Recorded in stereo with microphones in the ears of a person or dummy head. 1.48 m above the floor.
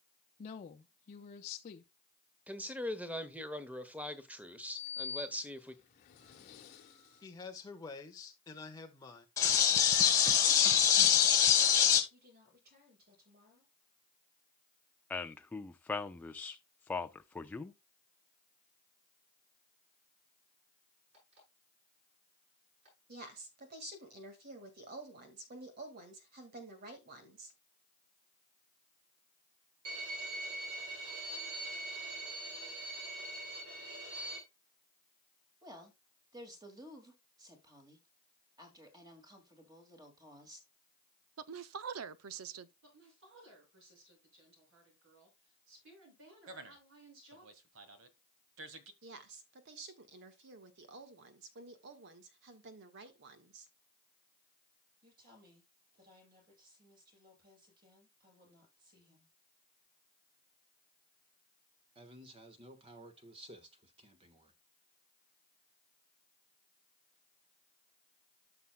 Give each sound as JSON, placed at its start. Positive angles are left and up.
{"t": 0.4, "sound": "a woman speaking", "side_deg": 40, "distance_m": 0.7}
{"t": 2.5, "sound": "a man speaking", "side_deg": -10, "distance_m": 1.0}
{"t": 4.8, "sound": "a sliding door", "side_deg": 35, "distance_m": 1.3}
{"t": 7.2, "sound": "a man speaking", "side_deg": 20, "distance_m": 1.2}
{"t": 9.4, "sound": "a bird", "side_deg": 15, "distance_m": 1.5}
{"t": 12.1, "sound": "a woman speaking", "side_deg": -60, "distance_m": 6.5}
{"t": 15.1, "sound": "a man speaking", "side_deg": 10, "distance_m": 0.7}
{"t": 21.1, "sound": "an alarm clock", "side_deg": -40, "distance_m": 9.0}
{"t": 23.1, "sound": "a woman speaking", "side_deg": -50, "distance_m": 1.9}
{"t": 29.9, "sound": "a violin", "side_deg": -80, "distance_m": 3.0}
{"t": 35.6, "sound": "a woman speaking", "side_deg": -25, "distance_m": 2.0}
{"t": 41.4, "sound": "a woman speaking", "side_deg": -85, "distance_m": 0.6}
{"t": 42.8, "sound": "a woman speaking", "side_deg": -70, "distance_m": 5.5}
{"t": 46.5, "sound": "a man speaking", "side_deg": -75, "distance_m": 1.5}
{"t": 49.0, "sound": "a woman speaking", "side_deg": -65, "distance_m": 1.5}
{"t": 55.0, "sound": "a woman speaking", "side_deg": -50, "distance_m": 8.0}
{"t": 62.0, "sound": "a man speaking", "side_deg": -35, "distance_m": 1.3}